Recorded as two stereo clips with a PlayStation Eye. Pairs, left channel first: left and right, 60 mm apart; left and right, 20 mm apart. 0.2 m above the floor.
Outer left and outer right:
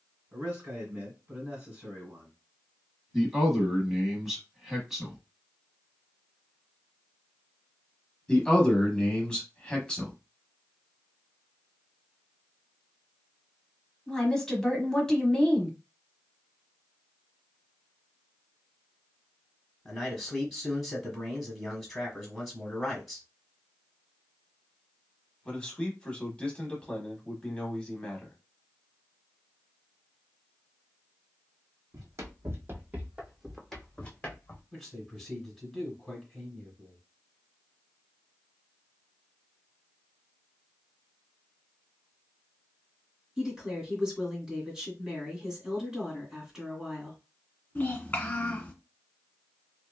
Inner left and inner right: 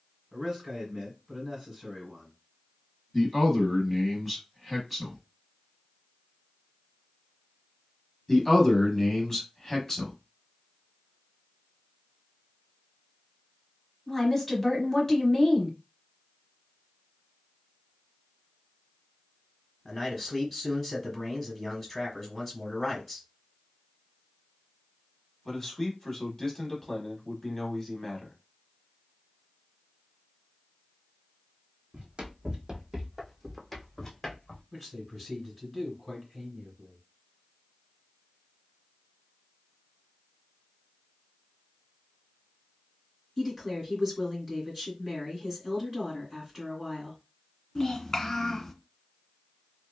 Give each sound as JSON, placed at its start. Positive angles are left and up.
{"t": 0.3, "sound": "a man speaking", "side_deg": -30, "distance_m": 1.9}
{"t": 3.1, "sound": "a man speaking", "side_deg": -5, "distance_m": 1.0}
{"t": 8.3, "sound": "a man speaking", "side_deg": 15, "distance_m": 1.0}
{"t": 14.1, "sound": "a woman speaking", "side_deg": 10, "distance_m": 1.1}
{"t": 19.9, "sound": "a man speaking", "side_deg": 0, "distance_m": 1.4}
{"t": 25.4, "sound": "a man speaking", "side_deg": 20, "distance_m": 1.0}
{"t": 31.9, "sound": "running footsteps", "side_deg": -70, "distance_m": 0.8}
{"t": 34.7, "sound": "a man speaking", "side_deg": 5, "distance_m": 1.3}
{"t": 43.4, "sound": "a woman speaking", "side_deg": -10, "distance_m": 1.9}
{"t": 47.8, "sound": "a child speaking", "side_deg": 25, "distance_m": 1.4}